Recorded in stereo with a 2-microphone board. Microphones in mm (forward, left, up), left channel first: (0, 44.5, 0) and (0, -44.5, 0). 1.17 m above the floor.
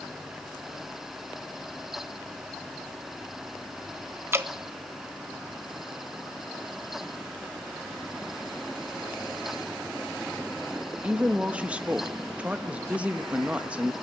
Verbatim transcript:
Even while she spoke, Trike was busy with the knots and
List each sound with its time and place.
4.3 s dripping: 30° right (ahead or behind), 0.8 m
11.0 s a woman speaking: 15° right (ahead or behind), 1.1 m